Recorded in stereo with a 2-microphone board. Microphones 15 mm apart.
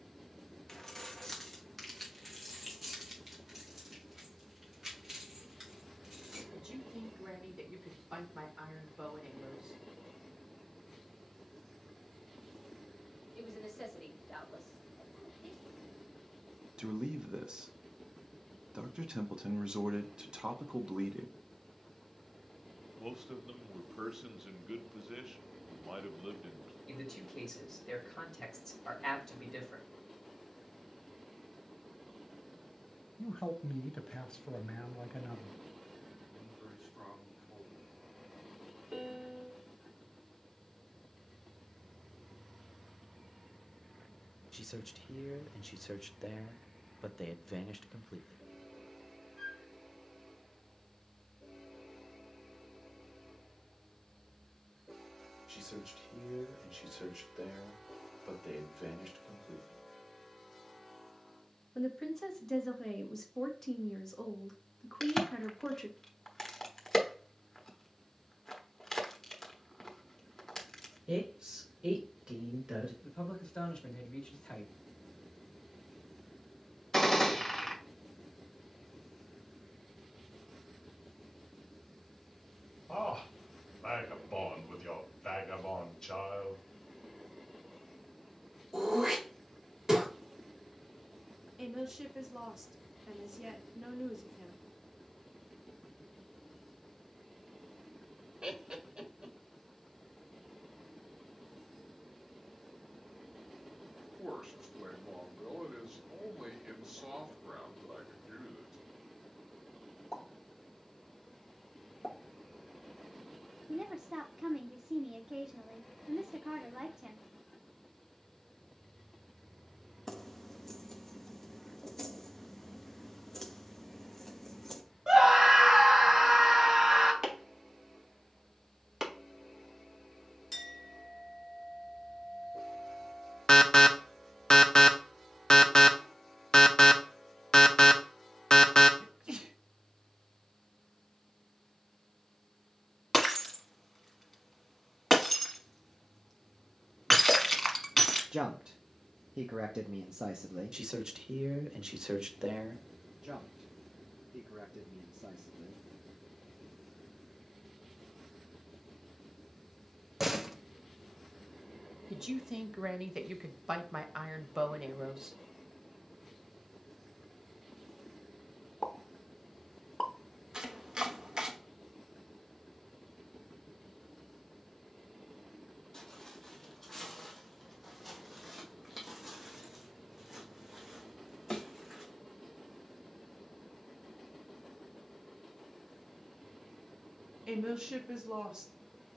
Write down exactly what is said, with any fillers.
Did you think, Randy, that you could fight my iron bow in arrows? It was a necessity, doubtless. To relieve this, Doctor Templeton resorted to topical bleeding. Most of them were persons in good position who might have lived in... In the two cases, their contexts are apt to be different. You help me to pass for a man like another. One very strong fool. She searched here and she searched there, but they had vanished completely. She searched here and she searched there, but they had vanished completely. When the Princess Desiree was fourteen years old, the Queen had her portrait. It's eighteen thirty. The public astonishment had reached its height. Ah, vagabond with your vagabond child. Emil's ship is lost, and as yet no news of him. Of course, explained Longbill, it is only in soft ground that I can do this. He never stopped coming to see me occasionally, and Mister Carter liked him. Jumped, he corrected me incisively. She searched here and she searched there. Jumped, he corrected me incisively. Did you think, Granny, that you could fight my iron bow and arrows? Emil's ship is lost,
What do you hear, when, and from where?
0.7 s keys jangling: 25° left (ahead or behind), 1.1 m; by 6.4 s 40° right (ahead or behind), 3 m
6.5 s a man speaking: 60° right (ahead or behind), 1.6 m
13.3 s a woman speaking: centre (ahead or behind), 3 m
16.8 s a man speaking: 90° right, 0.7 m
23.0 s a man speaking: 20° right (ahead or behind), 0.7 m
26.9 s a man speaking: 15° left (ahead or behind), 2.5 m
33.2 s a man speaking: 65° left (ahead or behind), 0.8 m
36.3 s a man speaking: 15° right (ahead or behind), 3 m
38.9 s a piano: 70° right (ahead or behind), 1.0 m
44.5 s a man speaking: 20° left (ahead or behind), 0.5 m
49.4 s a flute: centre (ahead or behind), 1.0 m
55.5 s a man speaking: 35° right (ahead or behind), 3 m
61.8 s a woman speaking: 20° left (ahead or behind), 1.4 m
65.0 s a crack: 15° left (ahead or behind), 1.0 m
71.1 s a woman speaking: 75° right (ahead or behind), 1.3 m
73.0 s a man speaking: 70° left (ahead or behind), 1.5 m
76.9 s a gunshot: 10° left (ahead or behind), 1.6 m
82.9 s a man speaking: 30° left (ahead or behind), 1.8 m
88.7 s throat clearing: 45° right (ahead or behind), 2.5 m
91.6 s a woman speaking: 35° right (ahead or behind), 1.6 m
98.4 s laughter: 85° right, 1.3 m
104.0 s a man speaking: 40° right (ahead or behind), 2 m
110.1 s a pop: 20° left (ahead or behind), 1.4 m
113.7 s a woman speaking: 40° right (ahead or behind), 0.5 m
120.1 s keys jangling: 10° left (ahead or behind), 0.6 m
125.1 s a scream: 35° right (ahead or behind), 1.8 m
127.2 s chopping: 35° right (ahead or behind), 1.5 m
130.5 s a clink: 5° right (ahead or behind), 1.9 m
133.5 s an alarm: 40° left (ahead or behind), 0.7 m
139.0 s a sneeze: 70° right (ahead or behind), 0.8 m
143.1 s breaking glass: centre (ahead or behind), 1.3 m
148.3 s a man speaking: 60° right (ahead or behind), 0.6 m
150.7 s a man speaking: 45° right (ahead or behind), 0.9 m
153.2 s a man speaking: 45° right (ahead or behind), 1.0 m
160.2 s a door slam: 25° right (ahead or behind), 0.5 m
162.1 s a man speaking: 25° right (ahead or behind), 0.8 m
168.8 s a pop: 85° left, 0.7 m
170.5 s chopping: 65° right (ahead or behind), 1.0 m
175.9 s footsteps: 25° left (ahead or behind), 1.7 m; by 182.1 s 45° right (ahead or behind), 3.5 m
181.5 s a thud: 60° left (ahead or behind), 1.3 m
187.5 s a woman speaking: 60° right (ahead or behind), 1.2 m